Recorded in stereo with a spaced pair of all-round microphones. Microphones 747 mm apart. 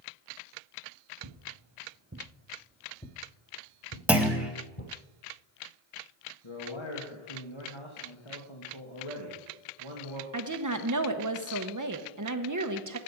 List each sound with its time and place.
1.2 s footsteps: 35° right (ahead or behind), 1.4 m; by 4.9 s 40° left (ahead or behind), 1.8 m
4.1 s a clunk: centre (ahead or behind), 0.8 m
6.4 s a man speaking: 40° left (ahead or behind), 1.6 m
10.3 s a woman speaking: 25° right (ahead or behind), 0.7 m